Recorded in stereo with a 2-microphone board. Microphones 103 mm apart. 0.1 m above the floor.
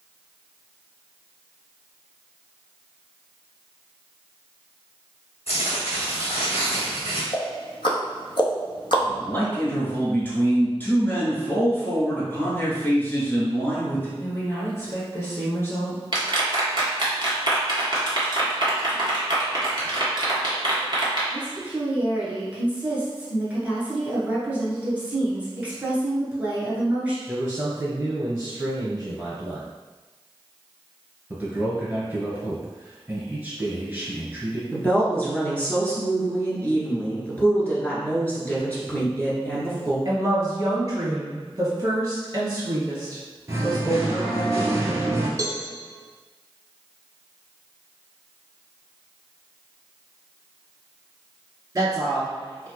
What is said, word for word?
Like interval between two men fall forward upon their faces in line with... May we not expect the same result? This peculiarity consists in the capacity of representative scenes expressing the play of emotion. There was something new and strange in my blood. But the girl could not give up hope, and each day she entreated. The belt was running so smoothly and evenly, the poodle did not notice the difference between it and the full. And love's young dream, the first and sweetest, was over. That's all.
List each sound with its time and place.
5.5 s tearing paper: 80° left, 1.4 m
7.3 s ticking: 50° left (ahead or behind), 1.0 m
9.0 s a man speaking: 20° left (ahead or behind), 1.1 m
14.2 s a woman speaking: 25° left (ahead or behind), 1.6 m
16.1 s a clap: 45° right (ahead or behind), 1.7 m
21.3 s a woman speaking: 15° right (ahead or behind), 1.1 m
27.3 s a man speaking: 20° right (ahead or behind), 1.2 m
31.3 s a man speaking: 20° right (ahead or behind), 1.3 m
34.7 s a woman speaking: 15° left (ahead or behind), 1.2 m
40.0 s a woman speaking: 35° right (ahead or behind), 1.7 m
43.5 s singing: 35° right (ahead or behind), 0.8 m
45.4 s a cowbell: 35° right (ahead or behind), 0.5 m
51.8 s a woman speaking: 35° right (ahead or behind), 1.9 m